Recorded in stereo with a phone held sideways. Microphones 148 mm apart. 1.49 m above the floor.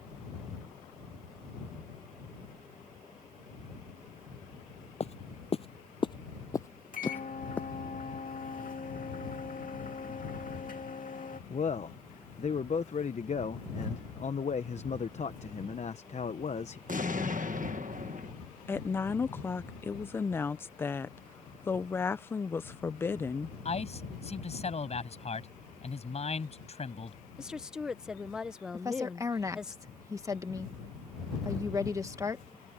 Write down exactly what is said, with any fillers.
Well, they were both ready to go, and on the way his mother talked to him and asked how it was. At nine o'clock, it was announced that, though raffling was forbidden, ice seemed to settle about his heart, and his mind trembled. Mister Stewart said we might as well Professor noon, Aronnax, as... he said to me, are you ready to start?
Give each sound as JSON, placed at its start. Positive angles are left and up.
{"t": 5.0, "sound": "footsteps", "side_deg": 50}
{"t": 6.9, "sound": "a microwave", "side_deg": 70}
{"t": 11.5, "sound": "a man speaking", "side_deg": 50}
{"t": 16.9, "sound": "an explosion", "side_deg": -65}
{"t": 18.7, "sound": "a woman speaking", "side_deg": 15}
{"t": 23.6, "sound": "a man speaking", "side_deg": 45}
{"t": 27.4, "sound": "a woman speaking", "side_deg": -5}
{"t": 28.7, "sound": "a woman speaking", "side_deg": -20}